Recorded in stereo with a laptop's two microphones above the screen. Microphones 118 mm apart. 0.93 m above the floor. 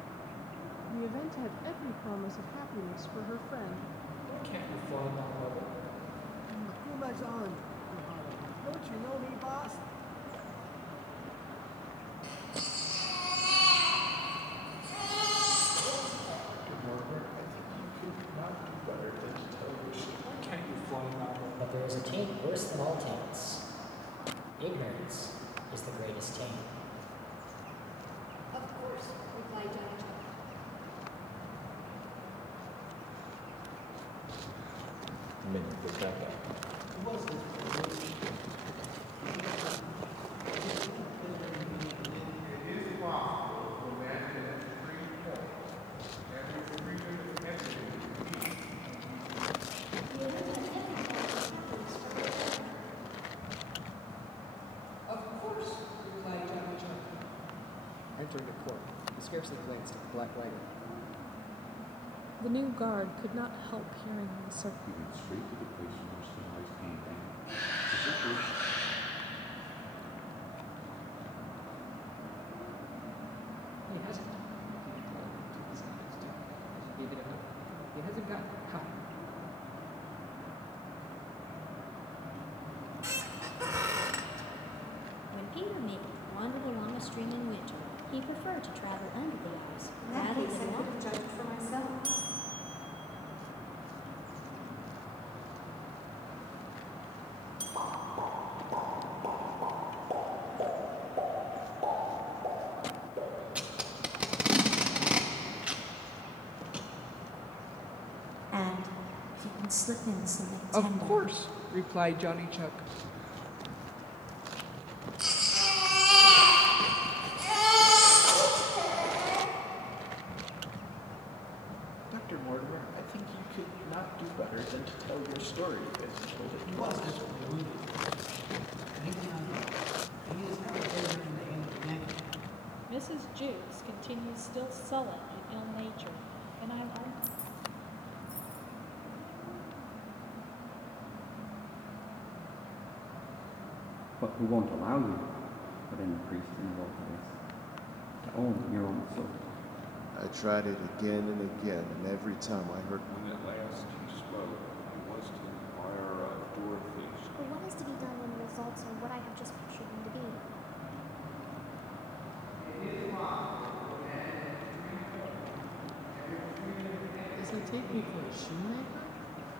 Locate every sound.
0.9 s a woman speaking: 30° left (ahead or behind), 0.6 m
4.3 s a man speaking: 85° left, 3 m
6.5 s a man speaking: 5° right (ahead or behind), 0.9 m
12.2 s a baby crying: 45° left (ahead or behind), 3.5 m
16.5 s a man speaking: 75° right (ahead or behind), 4 m
20.2 s a man speaking: centre (ahead or behind), 2 m
21.6 s a man speaking: 50° right (ahead or behind), 3.5 m
28.5 s a woman speaking: 70° right (ahead or behind), 3.5 m
35.4 s a man speaking: 65° right (ahead or behind), 1.3 m
36.9 s a man speaking: 75° left (ahead or behind), 9 m
42.4 s a man speaking: 25° right (ahead or behind), 6 m
48.4 s a finger snap: 50° left (ahead or behind), 1.4 m
50.1 s a woman speaking: 85° right, 6 m
55.1 s a woman speaking: 55° left (ahead or behind), 4.5 m
58.2 s a man speaking: 40° left (ahead or behind), 0.9 m
62.4 s a woman speaking: 40° right (ahead or behind), 0.6 m
64.9 s a man speaking: 15° left (ahead or behind), 1.7 m
67.5 s a shout: 25° left (ahead or behind), 8 m
73.9 s a man speaking: 30° right (ahead or behind), 1.4 m
82.7 s a squeak: 25° right (ahead or behind), 1.3 m
85.3 s a woman speaking: 50° left (ahead or behind), 1.1 m
90.0 s a woman speaking: 25° left (ahead or behind), 2.5 m
92.0 s a bell: 35° left (ahead or behind), 2.5 m
97.8 s a pop: 75° right (ahead or behind), 6.5 m
103.5 s tape being pulled: 10° right (ahead or behind), 1.0 m
108.5 s a woman speaking: 25° right (ahead or behind), 1.2 m
110.7 s a woman speaking: 10° right (ahead or behind), 1.0 m
115.2 s a baby crying: 5° right (ahead or behind), 3.5 m
122.1 s a man speaking: 55° left (ahead or behind), 1.4 m
126.7 s a man speaking: centre (ahead or behind), 5.5 m
132.9 s a woman speaking: 60° right (ahead or behind), 1.3 m
137.2 s keys jangling: 60° right (ahead or behind), 3 m
144.2 s a man speaking: 15° left (ahead or behind), 1.4 m
150.1 s a man speaking: 30° right (ahead or behind), 0.7 m
153.1 s a man speaking: 55° left (ahead or behind), 2 m
157.4 s a woman speaking: 20° right (ahead or behind), 1.0 m
162.6 s a man speaking: 10° left (ahead or behind), 6.5 m
167.4 s a woman speaking: 35° left (ahead or behind), 1.2 m